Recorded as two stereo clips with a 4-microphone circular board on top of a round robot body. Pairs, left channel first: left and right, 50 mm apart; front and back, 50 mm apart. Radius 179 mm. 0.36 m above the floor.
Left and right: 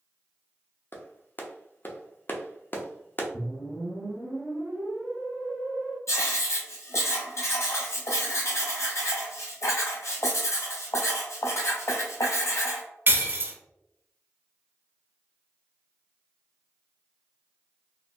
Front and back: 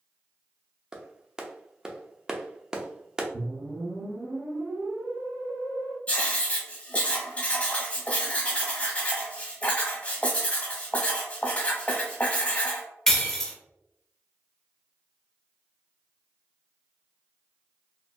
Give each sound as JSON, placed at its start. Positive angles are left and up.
{"t": 0.9, "sound": "a clap", "azimuth_deg": 110, "distance_m": 0.8}
{"t": 3.3, "sound": "a whoosh", "azimuth_deg": 155, "distance_m": 1.5}
{"t": 6.1, "sound": "writing", "azimuth_deg": 65, "distance_m": 0.7}
{"t": 13.1, "sound": "breaking glass", "azimuth_deg": -80, "distance_m": 0.8}